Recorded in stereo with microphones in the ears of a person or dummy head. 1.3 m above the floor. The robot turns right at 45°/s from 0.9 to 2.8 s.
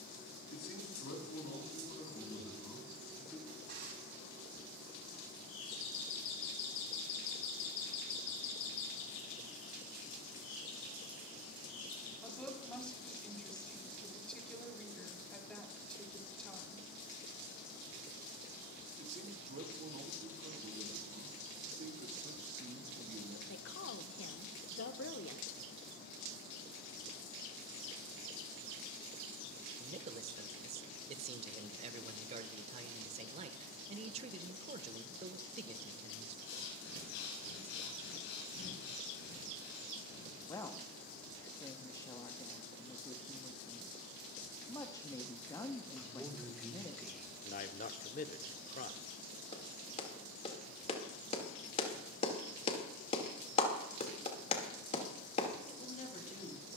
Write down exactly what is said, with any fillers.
Het seems dreadful not to put a hold on it, huh? Although it must be interesting to a particular reader at that particular time. It seems dreadful not to put a hold on it, huh? I think that such scenes can be enough. They call him the Brilliant. Nicholas does this. It seemed to him that everyone regarded the Italian in the same light, and he treated him cordially, though with dignity and Well, said Michel Ardan with good humorousness, much may be done in twenty minutes. And I have not committed a crime.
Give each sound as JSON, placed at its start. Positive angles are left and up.
{"t": 0.5, "sound": "a man speaking", "azimuth_deg": 90, "distance_m": 6.5}
{"t": 3.5, "sound": "a drawer", "side_deg": -65, "distance_m": 6.5}
{"t": 5.5, "sound": "a doorbell", "side_deg": 75, "distance_m": 5.5}
{"t": 12.2, "sound": "a woman speaking", "side_deg": 5, "distance_m": 3.0}
{"t": 19.0, "sound": "a man speaking", "side_deg": -45, "distance_m": 2.0}
{"t": 23.5, "sound": "a woman speaking", "side_deg": 65, "distance_m": 1.0}
{"t": 29.8, "sound": "a man speaking", "side_deg": -40, "distance_m": 1.1}
{"t": 36.5, "sound": "breathing", "side_deg": 70, "distance_m": 4.5}
{"t": 40.5, "sound": "a woman speaking", "side_deg": 20, "distance_m": 0.7}
{"t": 46.0, "sound": "a man speaking", "side_deg": 0, "distance_m": 1.5}
{"t": 47.5, "sound": "a man speaking", "side_deg": 40, "distance_m": 0.7}
{"t": 49.5, "sound": "a clap", "side_deg": 35, "distance_m": 2.0}
{"t": 55.7, "sound": "a woman speaking", "side_deg": 45, "distance_m": 3.0}